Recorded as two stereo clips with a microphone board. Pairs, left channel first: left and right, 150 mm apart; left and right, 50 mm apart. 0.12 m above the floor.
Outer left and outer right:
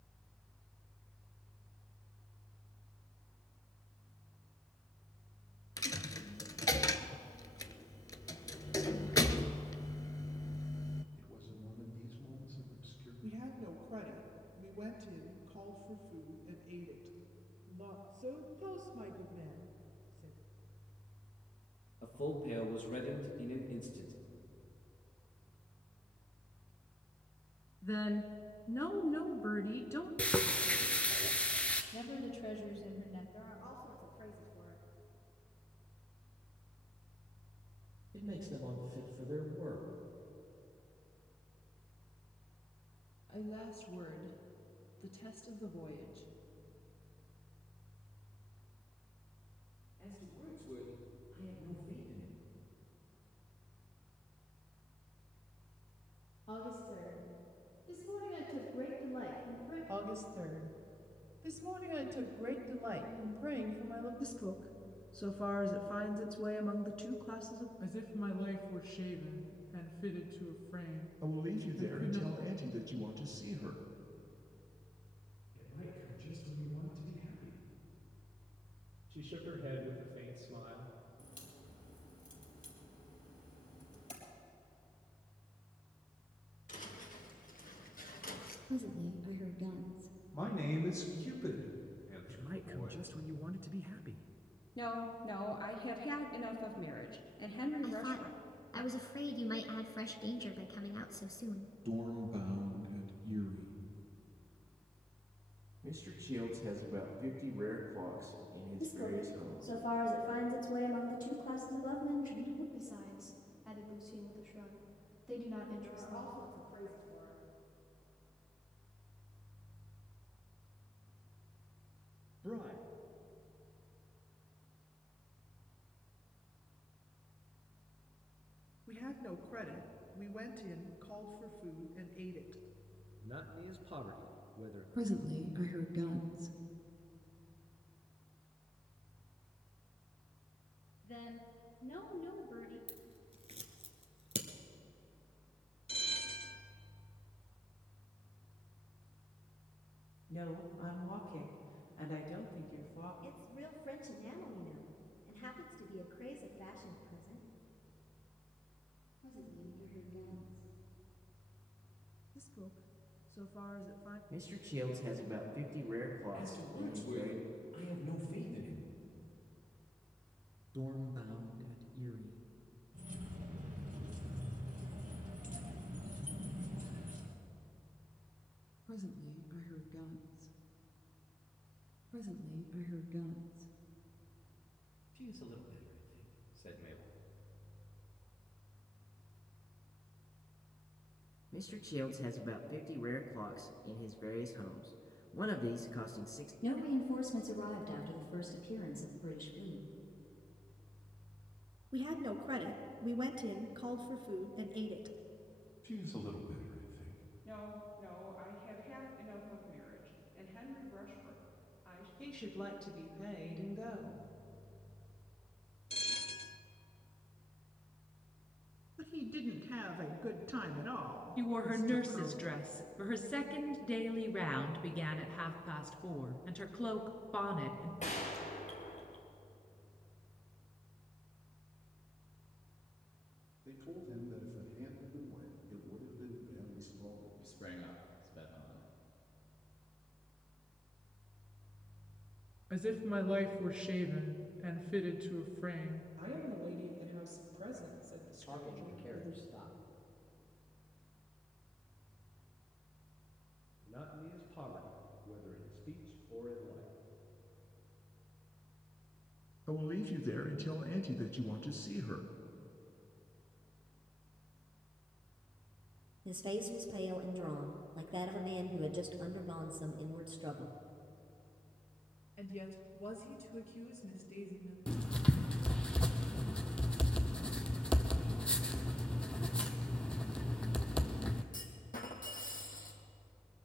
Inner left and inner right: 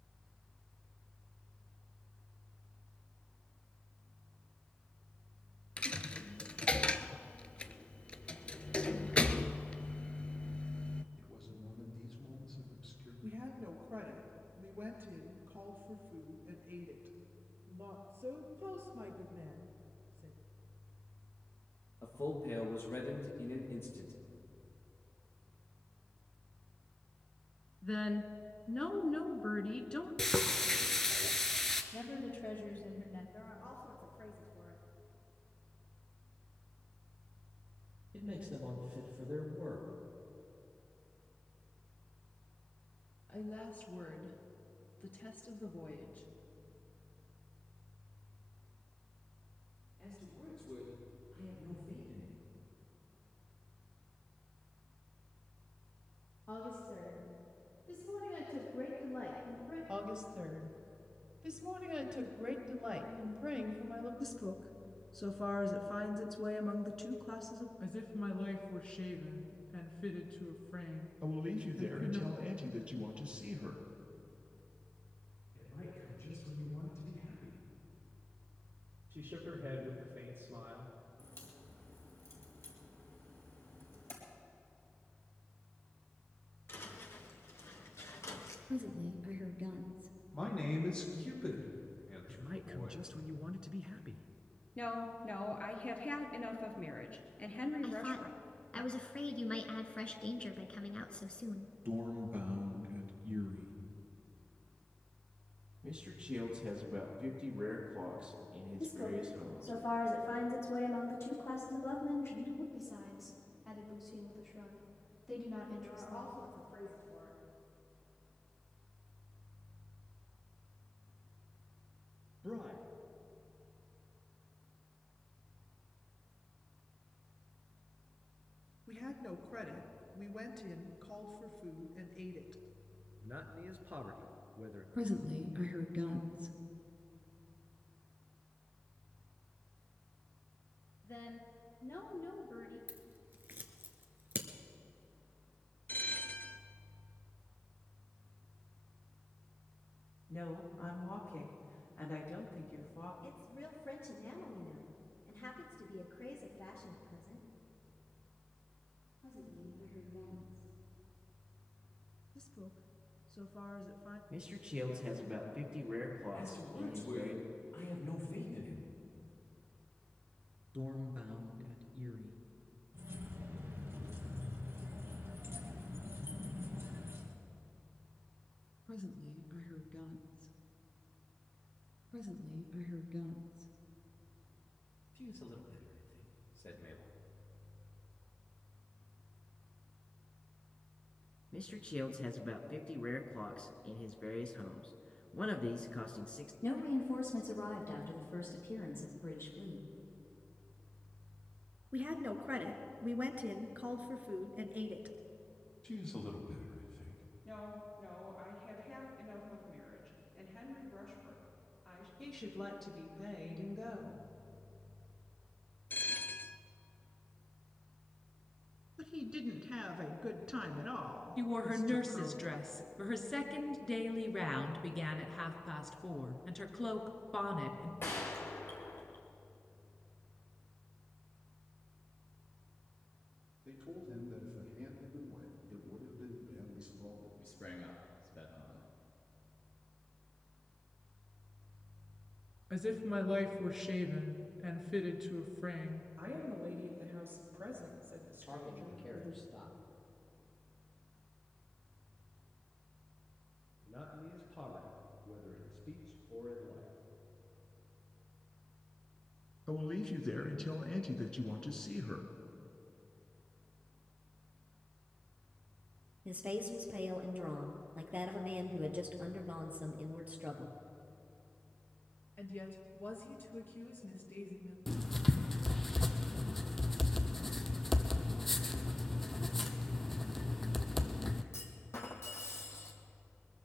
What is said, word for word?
We had no credit. We went in, called for food, and ate it. Not so close, my good man, said he. A full pail was reddened in an instant. Then, no, no, Birdie, don't. Never the treasures in her neck. There are all sorts of phrases for it. It makes them unfit for their work. A last word, the test of the voyage. As to Wordsworth, I have no faith in him. August third. This morning I took great delight in praying. August third. This morning I took great delight in praying for my look. This book, so far as it finds its way among the two classes of... As if my life were shaven and fitted to a frame. I will leave you there and tell Auntie that you want to see her. In what countries do you want to be happy? She shook her head with a faint smile. Presently, I heard guns. My name is Cupid. Which might come just when you wanted to be happy. No, no, I have had enough of marriage. And Henry Rushmore... I was afraid you might add fresh danger by coming out so soon. Storm-bound and eerie. Mister Shields has about fifty rare clocks in his various homes. So far as it finds its way among the two classes of Loveland. Besides, added Lucien with a shrug, they do not interest me. Bride. We had no credit. We went in, called for food, and ate it. Monotony is poverty, whether... Presently, I heard guns. Then, no, no, Birdie. No, I'm walking, and I don't think you're walking. It's real French enamel, you know, and happens to be a craze of fashion at present. Presently, we heard guns. This book, so far as it finds... Mister Shields has about fifty rare clocks in his grave. I have no faith in him. Storm-bound and eerie. Presently, I heard guns. Presently, I heard guns. Fuse a little bit, I think, said Mabel. Mister Shields has about fifty rare clocks in his various homes. One of these costing six... No reinforcements arrived after the first appearance of the British fleet. We had no credit. We went in, called for food, and ate it. Fuse a little bitter, I think. No, no, I have had enough of marriage. And Henry Rushmore, I... He should like to be paid and go. But he didn't have a good time at all. He wore her nurse's dress, for her second daily round began at half past four, and her cloak, bonnet, and... They told him that if a hand had been wet, it would have been Bailey's fault. He sprang up, sped on. As if my life were shaven and fitted to a frame. I am the lady of the house's presence, said Mister Talking to the carriage stop. Monotony is poverty, whether in speech or in life. I will leave you there and tell Auntie that you want to see her. His face was pale and drawn, like that of a man who had just undergone some inward struggle. And yet, was he to accuse Miss Daisy?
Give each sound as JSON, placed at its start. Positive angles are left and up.
{"t": 5.8, "sound": "a dropped coin", "side_deg": 25, "distance_m": 0.6}
{"t": 11.1, "sound": "a man speaking", "side_deg": 10, "distance_m": 5.0}
{"t": 13.2, "sound": "a woman speaking", "side_deg": -50, "distance_m": 3.5}
{"t": 17.7, "sound": "a woman speaking", "side_deg": -60, "distance_m": 2.0}
{"t": 22.0, "sound": "a man speaking", "side_deg": 60, "distance_m": 3.0}
{"t": 27.8, "sound": "a woman speaking", "side_deg": 20, "distance_m": 1.1}
{"t": 30.2, "sound": "frying", "side_deg": 10, "distance_m": 1.0}
{"t": 31.9, "sound": "a woman speaking", "side_deg": 45, "distance_m": 3.5}
{"t": 33.3, "sound": "a woman speaking", "side_deg": 50, "distance_m": 2.0}
{"t": 38.1, "sound": "a man speaking", "side_deg": -25, "distance_m": 3.5}
{"t": 43.3, "sound": "a woman speaking", "side_deg": 40, "distance_m": 2.5}
{"t": 50.0, "sound": "a man speaking", "side_deg": 15, "distance_m": 5.0}
{"t": 56.5, "sound": "a woman speaking", "side_deg": 45, "distance_m": 4.0}
{"t": 59.9, "sound": "a woman speaking", "side_deg": -20, "distance_m": 2.5}
{"t": 64.2, "sound": "a woman speaking", "side_deg": 5, "distance_m": 1.4}
{"t": 67.8, "sound": "a woman speaking", "side_deg": 25, "distance_m": 1.8}
{"t": 71.2, "sound": "a man speaking", "side_deg": -25, "distance_m": 3.0}
{"t": 75.5, "sound": "a man speaking", "side_deg": 75, "distance_m": 6.5}
{"t": 79.1, "sound": "a man speaking", "side_deg": -60, "distance_m": 3.0}
{"t": 81.2, "sound": "a crack", "side_deg": 55, "distance_m": 4.0}
{"t": 86.7, "sound": "footsteps", "side_deg": 60, "distance_m": 3.0}
{"t": 88.7, "sound": "a woman speaking", "side_deg": -35, "distance_m": 1.6}
{"t": 90.3, "sound": "a man speaking", "side_deg": 20, "distance_m": 4.0}
{"t": 92.3, "sound": "a man speaking", "side_deg": -15, "distance_m": 1.1}
{"t": 94.8, "sound": "a woman speaking", "side_deg": 30, "distance_m": 1.8}
{"t": 97.8, "sound": "a woman speaking", "side_deg": 25, "distance_m": 1.3}
{"t": 101.8, "sound": "a man speaking", "side_deg": -40, "distance_m": 2.5}
{"t": 105.8, "sound": "a man speaking", "side_deg": -20, "distance_m": 3.5}
{"t": 108.8, "sound": "a woman speaking", "side_deg": 65, "distance_m": 5.5}
{"t": 112.7, "sound": "a woman speaking", "side_deg": -5, "distance_m": 6.0}
{"t": 115.8, "sound": "a woman speaking", "side_deg": 70, "distance_m": 4.5}
{"t": 122.4, "sound": "a man speaking", "side_deg": -5, "distance_m": 2.0}
{"t": 128.9, "sound": "a woman speaking", "side_deg": 10, "distance_m": 1.6}
{"t": 133.2, "sound": "a man speaking", "side_deg": -40, "distance_m": 1.4}
{"t": 134.9, "sound": "a woman speaking", "side_deg": -25, "distance_m": 1.4}
{"t": 141.0, "sound": "a woman speaking", "side_deg": 65, "distance_m": 3.0}
{"t": 142.9, "sound": "scissors", "side_deg": -45, "distance_m": 1.4}
{"t": 145.9, "sound": "a bell", "side_deg": 40, "distance_m": 0.9}
{"t": 150.3, "sound": "a woman speaking", "side_deg": 60, "distance_m": 5.0}
{"t": 153.2, "sound": "a woman speaking", "side_deg": 60, "distance_m": 2.5}
{"t": 159.2, "sound": "a woman speaking", "side_deg": 70, "distance_m": 6.5}
{"t": 162.3, "sound": "a woman speaking", "side_deg": 15, "distance_m": 1.1}
{"t": 164.3, "sound": "a man speaking", "side_deg": -20, "distance_m": 2.5}
{"t": 166.3, "sound": "a man speaking", "side_deg": 80, "distance_m": 6.5}
{"t": 170.7, "sound": "a man speaking", "side_deg": -25, "distance_m": 1.8}
{"t": 172.9, "sound": "keys jangling", "side_deg": -60, "distance_m": 2.5}
{"t": 178.8, "sound": "a woman speaking", "side_deg": 25, "distance_m": 1.2}
{"t": 182.1, "sound": "a woman speaking", "side_deg": -15, "distance_m": 1.5}
{"t": 185.2, "sound": "a man speaking", "side_deg": 55, "distance_m": 2.5}
{"t": 191.5, "sound": "a man speaking", "side_deg": 25, "distance_m": 1.2}
{"t": 196.6, "sound": "a woman speaking", "side_deg": 70, "distance_m": 4.0}
{"t": 201.9, "sound": "a woman speaking", "side_deg": -35, "distance_m": 1.3}
{"t": 205.8, "sound": "a man speaking", "side_deg": 15, "distance_m": 4.0}
{"t": 207.4, "sound": "a woman speaking", "side_deg": 10, "distance_m": 7.0}
{"t": 212.2, "sound": "a woman speaking", "side_deg": 5, "distance_m": 4.0}
{"t": 215.9, "sound": "a bell", "side_deg": 45, "distance_m": 0.6}
{"t": 219.0, "sound": "a woman speaking", "side_deg": -15, "distance_m": 1.4}
{"t": 221.4, "sound": "a woman speaking", "side_deg": 10, "distance_m": 1.5}
{"t": 228.0, "sound": "a gunshot", "side_deg": 55, "distance_m": 2.0}
{"t": 233.7, "sound": "a man speaking", "side_deg": -20, "distance_m": 5.5}
{"t": 237.4, "sound": "a man speaking", "side_deg": 45, "distance_m": 1.7}
{"t": 242.7, "sound": "a woman speaking", "side_deg": -5, "distance_m": 1.6}
{"t": 246.2, "sound": "a woman speaking", "side_deg": -55, "distance_m": 5.0}
{"t": 248.3, "sound": "a man speaking", "side_deg": 10, "distance_m": 4.0}
{"t": 253.8, "sound": "a man speaking", "side_deg": 10, "distance_m": 2.5}
{"t": 259.7, "sound": "a man speaking", "side_deg": 15, "distance_m": 1.3}
{"t": 266.2, "sound": "a woman speaking", "side_deg": -35, "distance_m": 2.0}
{"t": 272.4, "sound": "a woman speaking", "side_deg": 50, "distance_m": 2.5}
{"t": 274.9, "sound": "writing", "side_deg": 5, "distance_m": 1.0}
{"t": 281.5, "sound": "a clunk", "side_deg": 65, "distance_m": 1.8}